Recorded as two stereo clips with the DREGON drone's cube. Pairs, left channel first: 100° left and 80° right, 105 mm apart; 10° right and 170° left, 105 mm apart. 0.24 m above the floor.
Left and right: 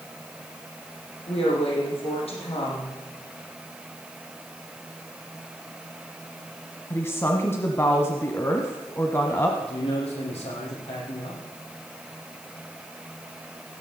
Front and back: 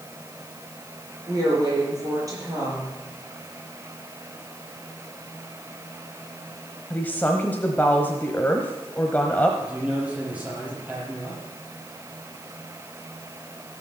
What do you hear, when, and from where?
1.3 s a woman speaking: 115° left, 7 m
6.9 s a woman speaking: 50° left, 1.2 m
9.6 s a man speaking: 95° left, 6.5 m